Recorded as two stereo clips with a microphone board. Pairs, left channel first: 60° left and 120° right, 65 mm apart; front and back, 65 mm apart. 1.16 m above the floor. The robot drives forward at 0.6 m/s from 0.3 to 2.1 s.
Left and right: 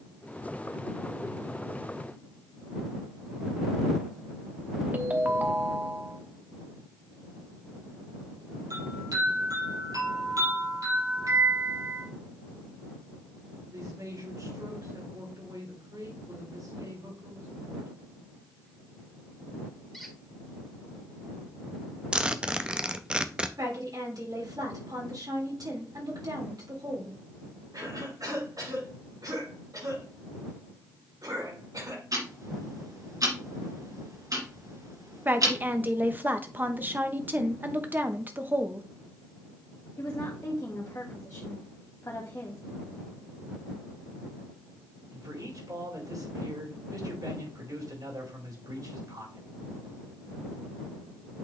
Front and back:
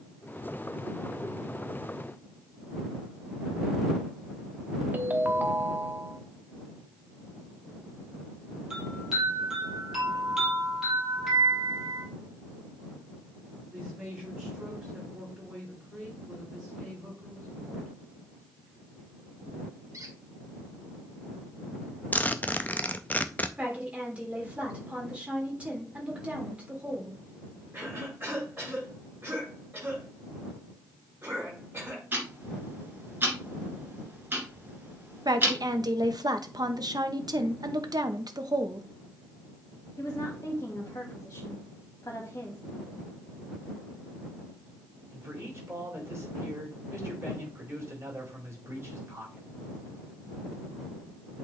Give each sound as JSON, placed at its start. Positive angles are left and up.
{"t": 4.9, "sound": "a ringtone", "azimuth_deg": -155, "distance_m": 0.7}
{"t": 8.7, "sound": "a chime", "azimuth_deg": -100, "distance_m": 4.5}
{"t": 13.7, "sound": "a man speaking", "azimuth_deg": -105, "distance_m": 5.0}
{"t": 19.9, "sound": "a squeak", "azimuth_deg": 145, "distance_m": 1.6}
{"t": 22.1, "sound": "a zipper", "azimuth_deg": -50, "distance_m": 0.5}
{"t": 23.6, "sound": "a woman speaking", "azimuth_deg": -110, "distance_m": 3.0}
{"t": 27.7, "sound": "a cough", "azimuth_deg": -120, "distance_m": 5.0}
{"t": 32.1, "sound": "ticking", "azimuth_deg": -125, "distance_m": 2.5}
{"t": 35.2, "sound": "a woman speaking", "azimuth_deg": 180, "distance_m": 0.9}
{"t": 40.0, "sound": "a woman speaking", "azimuth_deg": 25, "distance_m": 1.5}
{"t": 45.1, "sound": "a man speaking", "azimuth_deg": -130, "distance_m": 4.0}